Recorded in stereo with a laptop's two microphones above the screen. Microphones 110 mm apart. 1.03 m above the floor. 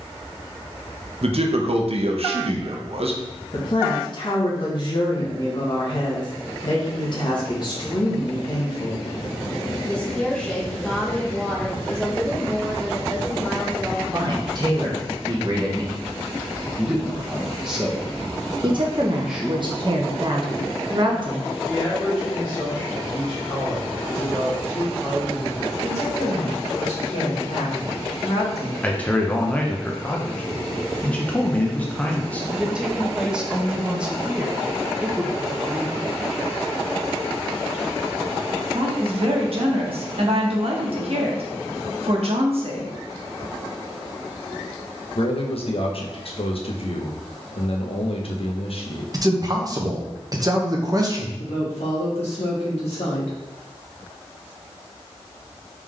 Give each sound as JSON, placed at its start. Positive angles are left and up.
{"t": 1.2, "sound": "a man speaking", "side_deg": -65, "distance_m": 0.7}
{"t": 3.5, "sound": "a woman speaking", "side_deg": 45, "distance_m": 1.2}
{"t": 9.8, "sound": "a woman speaking", "side_deg": 10, "distance_m": 1.0}
{"t": 14.1, "sound": "a man speaking", "side_deg": -40, "distance_m": 1.0}
{"t": 16.8, "sound": "a man speaking", "side_deg": -5, "distance_m": 1.2}
{"t": 18.6, "sound": "a woman speaking", "side_deg": -45, "distance_m": 0.6}
{"t": 21.7, "sound": "a man speaking", "side_deg": 20, "distance_m": 1.4}
{"t": 25.8, "sound": "a woman speaking", "side_deg": 80, "distance_m": 1.8}
{"t": 28.8, "sound": "a man speaking", "side_deg": 15, "distance_m": 0.6}
{"t": 32.5, "sound": "a woman speaking", "side_deg": -10, "distance_m": 0.8}
{"t": 38.7, "sound": "a woman speaking", "side_deg": -60, "distance_m": 1.0}
{"t": 45.1, "sound": "a man speaking", "side_deg": 60, "distance_m": 0.7}
{"t": 49.1, "sound": "a man speaking", "side_deg": -35, "distance_m": 0.6}
{"t": 51.4, "sound": "a woman speaking", "side_deg": 70, "distance_m": 1.8}